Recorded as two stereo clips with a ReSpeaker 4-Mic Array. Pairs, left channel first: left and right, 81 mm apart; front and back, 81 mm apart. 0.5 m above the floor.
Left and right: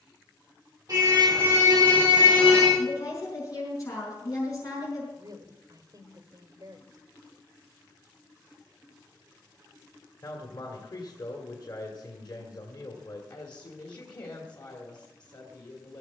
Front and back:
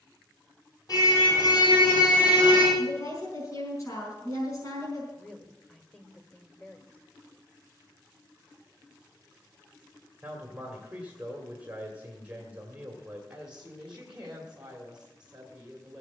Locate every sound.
0.9 s a car horn: 40° right, 7.5 m; by 2.7 s 30° right, 8 m
2.8 s a woman speaking: 50° left, 5 m
5.2 s a woman speaking: 70° right, 1.8 m
10.2 s a man speaking: 110° left, 2 m
13.3 s a woman speaking: 105° left, 2.5 m